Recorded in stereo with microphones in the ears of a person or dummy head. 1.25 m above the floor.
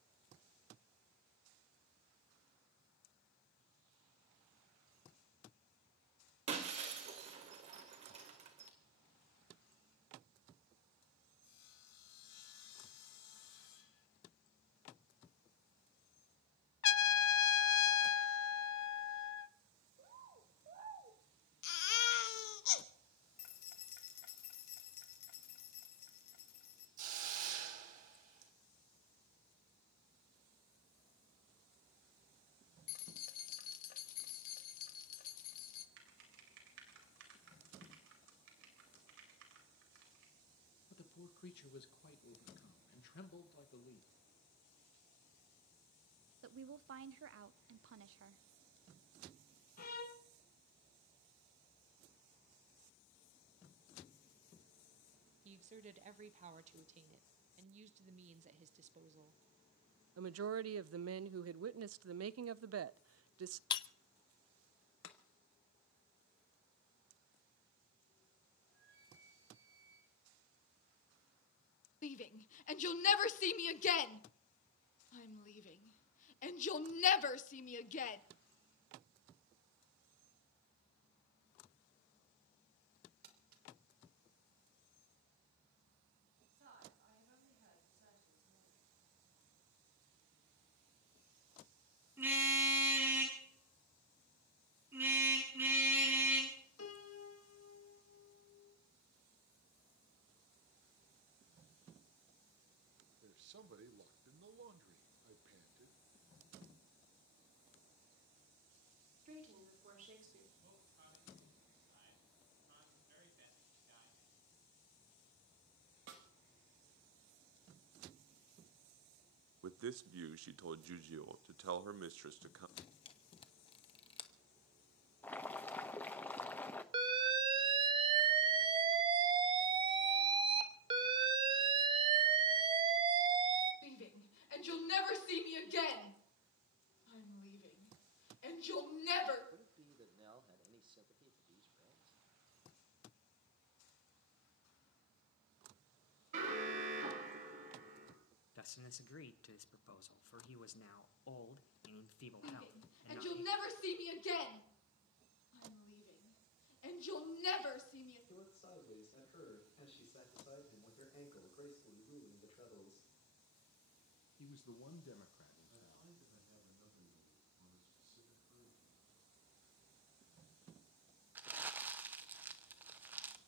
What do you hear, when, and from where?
6.5 s breaking glass: 35° right (ahead or behind), 1.8 m
11.4 s sawing: 70° left (ahead or behind), 5 m
16.8 s a trumpet: 70° left (ahead or behind), 0.7 m
20.0 s a bird: 40° right (ahead or behind), 2 m
21.6 s a baby crying: 55° left (ahead or behind), 0.8 m
23.4 s keys jangling: 55° left (ahead or behind), 1.0 m
27.0 s a hiss: 50° right (ahead or behind), 2.5 m
32.9 s keys jangling: 50° left (ahead or behind), 1.0 m
36.0 s typing on a keyboard: 70° right (ahead or behind), 3.5 m
40.9 s a man speaking: 60° left (ahead or behind), 1.4 m
46.4 s a woman speaking: 70° right (ahead or behind), 0.5 m
49.8 s a violin: 50° left (ahead or behind), 0.8 m
55.5 s a woman speaking: 30° right (ahead or behind), 0.6 m
60.2 s a woman speaking: 70° right (ahead or behind), 0.5 m
63.7 s breaking glass: 25° left (ahead or behind), 0.5 m
65.0 s chopping: 70° left (ahead or behind), 1.5 m
68.7 s a flute: 65° right (ahead or behind), 10 m
72.0 s a shout: 40° left (ahead or behind), 0.7 m
83.2 s crumpling: 60° right (ahead or behind), 3 m
86.5 s a woman speaking: 50° right (ahead or behind), 9.5 m
92.2 s a car horn: 10° right (ahead or behind), 6 m
96.8 s a piano: 75° left (ahead or behind), 2.5 m
103.2 s a man speaking: 60° right (ahead or behind), 0.8 m
109.2 s a woman speaking: 40° right (ahead or behind), 4 m
110.6 s a man speaking: 65° right (ahead or behind), 9 m
116.1 s a snare drum: 60° right (ahead or behind), 2.5 m
119.6 s a man speaking: 70° right (ahead or behind), 0.6 m
122.8 s a camera shutter: 25° left (ahead or behind), 0.7 m
125.2 s boiling: 15° left (ahead or behind), 0.8 m
126.9 s an alarm: 20° right (ahead or behind), 1.0 m
133.8 s a shout: 70° left (ahead or behind), 4 m
139.5 s a man speaking: 20° right (ahead or behind), 1.0 m
146.3 s an alarm: 45° right (ahead or behind), 5 m
148.6 s a man speaking: 70° left (ahead or behind), 1.2 m
152.4 s a shout: 75° left (ahead or behind), 3 m
158.3 s a man speaking: 35° left (ahead or behind), 6 m
164.4 s a man speaking: 70° left (ahead or behind), 1.3 m
165.7 s a man speaking: 65° right (ahead or behind), 8.5 m
171.3 s crumpling: 10° right (ahead or behind), 0.6 m